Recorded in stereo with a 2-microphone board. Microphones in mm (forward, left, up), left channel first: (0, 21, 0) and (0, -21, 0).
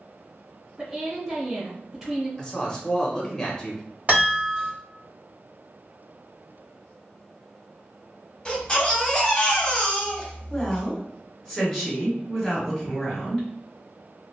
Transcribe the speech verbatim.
But Anne and Diana, between the- I saw a squall looking at you. "Well?" said she, without looking round.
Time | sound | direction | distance
0.8 | a woman speaking | 10° right (ahead or behind) | 1.3 m
2.4 | a woman speaking | 20° left (ahead or behind) | 0.9 m
4.1 | a chime | 40° right (ahead or behind) | 1.8 m
8.4 | a baby crying | 20° left (ahead or behind) | 1.0 m
10.5 | a woman speaking | 5° left (ahead or behind) | 1.8 m